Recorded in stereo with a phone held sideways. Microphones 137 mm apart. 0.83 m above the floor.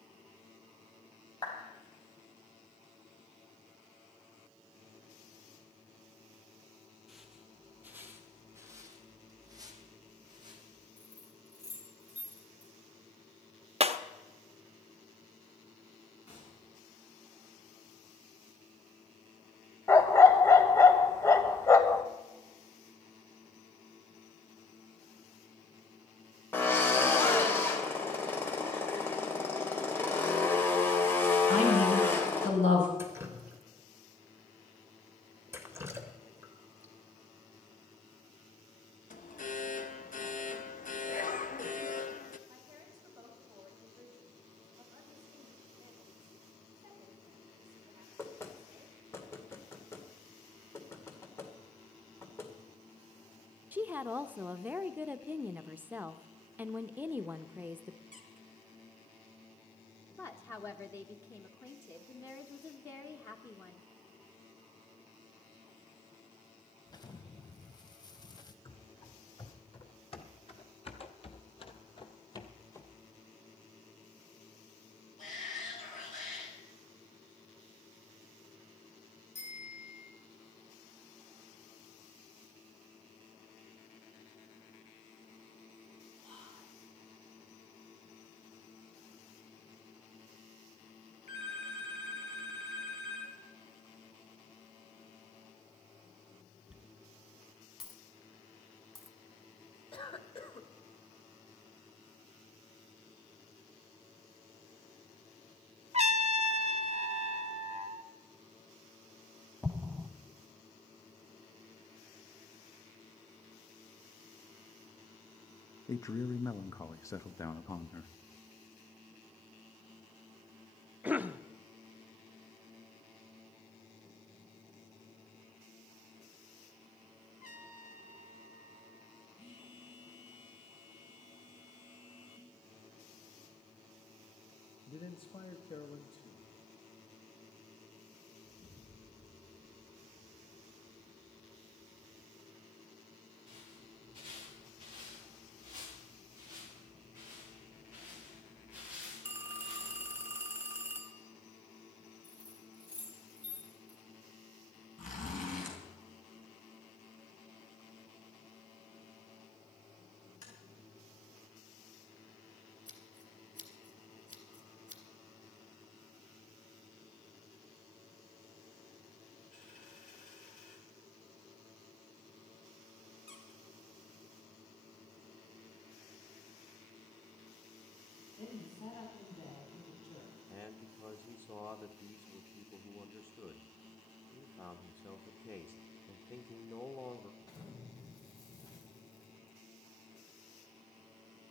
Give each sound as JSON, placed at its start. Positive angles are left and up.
{"t": 1.4, "sound": "a clap", "side_deg": 35, "distance_m": 3.5}
{"t": 7.1, "sound": "footsteps", "side_deg": 0, "distance_m": 1.3}
{"t": 11.0, "sound": "keys jangling", "side_deg": 25, "distance_m": 5.5}
{"t": 13.8, "sound": "breaking glass", "side_deg": -50, "distance_m": 0.8}
{"t": 16.3, "sound": "a gunshot", "side_deg": 55, "distance_m": 9.5}
{"t": 19.9, "sound": "a dog barking", "side_deg": 20, "distance_m": 1.0}
{"t": 26.5, "sound": "a drill", "side_deg": 15, "distance_m": 2.5}
{"t": 31.5, "sound": "a woman speaking", "side_deg": 60, "distance_m": 5.5}
{"t": 33.0, "sound": "dripping", "side_deg": -20, "distance_m": 1.5}
{"t": 39.1, "sound": "an alarm", "side_deg": 80, "distance_m": 0.8}
{"t": 42.5, "sound": "a woman speaking", "side_deg": -25, "distance_m": 5.0}
{"t": 48.2, "sound": "knocking", "side_deg": 20, "distance_m": 1.9}
{"t": 53.7, "sound": "a woman speaking", "side_deg": -15, "distance_m": 0.7}
{"t": 58.1, "sound": "a squeak", "side_deg": 75, "distance_m": 2.0}
{"t": 60.2, "sound": "a woman speaking", "side_deg": 20, "distance_m": 1.0}
{"t": 66.8, "sound": "an explosion", "side_deg": 30, "distance_m": 1.2}
{"t": 68.7, "sound": "running footsteps", "side_deg": 40, "distance_m": 2.0}
{"t": 75.2, "sound": "a shout", "side_deg": 75, "distance_m": 5.5}
{"t": 79.3, "sound": "a bicycle bell", "side_deg": 55, "distance_m": 4.5}
{"t": 86.2, "sound": "whispering", "side_deg": 5, "distance_m": 7.0}
{"t": 91.3, "sound": "a phone ringing", "side_deg": -55, "distance_m": 7.5}
{"t": 96.7, "sound": "a dropped coin", "side_deg": 0, "distance_m": 1.0}
{"t": 99.9, "sound": "a cough", "side_deg": 45, "distance_m": 1.6}
{"t": 105.9, "sound": "a trumpet", "side_deg": -55, "distance_m": 1.1}
{"t": 109.6, "sound": "an explosion", "side_deg": -15, "distance_m": 0.5}
{"t": 115.9, "sound": "a man speaking", "side_deg": 25, "distance_m": 0.6}
{"t": 121.0, "sound": "a cough", "side_deg": -10, "distance_m": 0.5}
{"t": 127.4, "sound": "a trumpet", "side_deg": 75, "distance_m": 1.6}
{"t": 129.4, "sound": "a phone buzzing", "side_deg": 50, "distance_m": 8.5}
{"t": 134.9, "sound": "a man speaking", "side_deg": 45, "distance_m": 0.8}
{"t": 138.4, "sound": "an explosion", "side_deg": -5, "distance_m": 7.5}
{"t": 143.5, "sound": "footsteps", "side_deg": -45, "distance_m": 7.5}
{"t": 149.2, "sound": "a phone ringing", "side_deg": -15, "distance_m": 1.6}
{"t": 152.2, "sound": "keys jangling", "side_deg": 35, "distance_m": 7.5}
{"t": 155.0, "sound": "a zipper", "side_deg": 75, "distance_m": 3.5}
{"t": 160.4, "sound": "tapping", "side_deg": 70, "distance_m": 5.5}
{"t": 162.9, "sound": "scissors", "side_deg": -75, "distance_m": 2.0}
{"t": 169.5, "sound": "a dropped coin", "side_deg": 80, "distance_m": 9.0}
{"t": 173.3, "sound": "a squeak", "side_deg": -50, "distance_m": 2.5}
{"t": 178.4, "sound": "a woman speaking", "side_deg": 50, "distance_m": 3.5}
{"t": 180.5, "sound": "a man speaking", "side_deg": 15, "distance_m": 0.7}
{"t": 187.4, "sound": "an explosion", "side_deg": 25, "distance_m": 3.5}